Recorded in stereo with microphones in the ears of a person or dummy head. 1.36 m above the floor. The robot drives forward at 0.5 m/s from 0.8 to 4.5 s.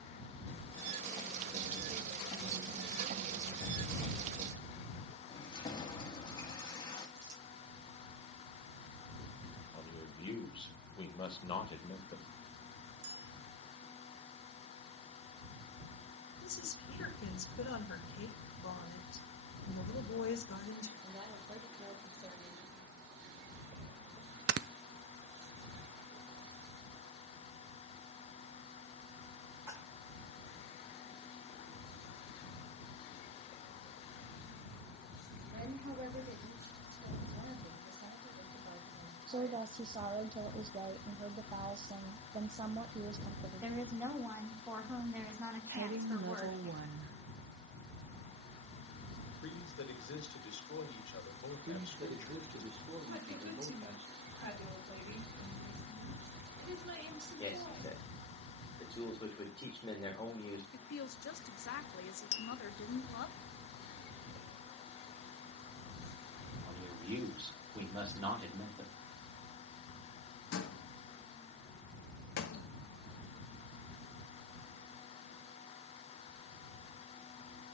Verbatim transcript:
On your views, we must not admit them. Missus Peterkins put on her cape bonnet, and the little boys got into it. And I was quite a crowd concerning. When, however, they reached the stone, one of them decided to lift the Bible. So thus he sorrowed till it was day, and heard the fowls sing. Then somewhat he was comforted. There is no one for whom there is not a chance for word. One. Creeds that exist to destroy each other, both Creeds that exist to destroy each other, both have. Cried the old lady. It is my aim to Yes, he said. The tools which would teach men their own use. It feels just exactly as if Mother didn't love me. On your views, we must not admit them.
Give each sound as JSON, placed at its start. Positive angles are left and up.
{"t": 5.3, "sound": "keys jangling", "side_deg": 20, "distance_m": 1.7}
{"t": 7.2, "sound": "crumpling", "side_deg": -75, "distance_m": 6.5}
{"t": 9.7, "sound": "a man speaking", "side_deg": 25, "distance_m": 2.0}
{"t": 13.0, "sound": "a clink", "side_deg": -80, "distance_m": 3.5}
{"t": 16.4, "sound": "a woman speaking", "side_deg": 80, "distance_m": 2.5}
{"t": 21.0, "sound": "a woman speaking", "side_deg": -30, "distance_m": 3.5}
{"t": 24.5, "sound": "snoring", "side_deg": -60, "distance_m": 0.5}
{"t": 29.7, "sound": "a splash", "side_deg": -20, "distance_m": 2.5}
{"t": 35.5, "sound": "a woman speaking", "side_deg": -50, "distance_m": 3.0}
{"t": 39.3, "sound": "a woman speaking", "side_deg": -25, "distance_m": 0.7}
{"t": 43.6, "sound": "a woman speaking", "side_deg": -10, "distance_m": 1.9}
{"t": 45.7, "sound": "a woman speaking", "side_deg": -65, "distance_m": 0.8}
{"t": 49.4, "sound": "a man speaking", "side_deg": 80, "distance_m": 2.5}
{"t": 51.6, "sound": "a man speaking", "side_deg": -40, "distance_m": 1.2}
{"t": 53.0, "sound": "a woman speaking", "side_deg": -85, "distance_m": 4.5}
{"t": 57.4, "sound": "a man speaking", "side_deg": 15, "distance_m": 2.0}
{"t": 60.7, "sound": "a woman speaking", "side_deg": 65, "distance_m": 0.9}
{"t": 62.3, "sound": "tapping", "side_deg": 40, "distance_m": 0.7}
{"t": 66.6, "sound": "a man speaking", "side_deg": -25, "distance_m": 3.5}
{"t": 70.5, "sound": "a door slam", "side_deg": 75, "distance_m": 1.2}